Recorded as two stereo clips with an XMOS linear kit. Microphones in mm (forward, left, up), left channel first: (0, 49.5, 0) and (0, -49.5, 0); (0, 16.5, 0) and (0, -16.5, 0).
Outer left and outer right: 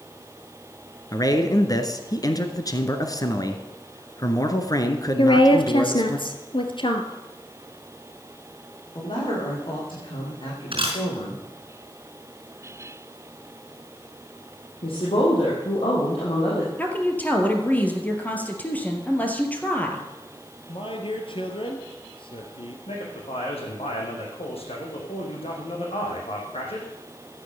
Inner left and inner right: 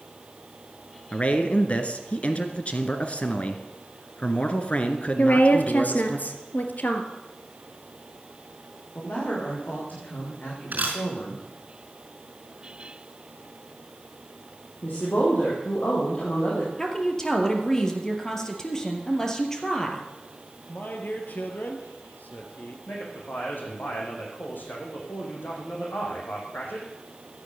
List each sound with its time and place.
1.1 s a man speaking: 40° left (ahead or behind), 1.7 m
5.2 s a woman speaking: 55° left (ahead or behind), 2 m
8.9 s a man speaking: 55° left (ahead or behind), 8 m
10.7 s a camera shutter: 60° right (ahead or behind), 5 m
14.8 s a woman speaking: 65° left (ahead or behind), 4 m
16.8 s a woman speaking: 15° left (ahead or behind), 2.5 m
20.7 s a man speaking: 60° left (ahead or behind), 2.5 m
22.9 s a man speaking: 75° left (ahead or behind), 5 m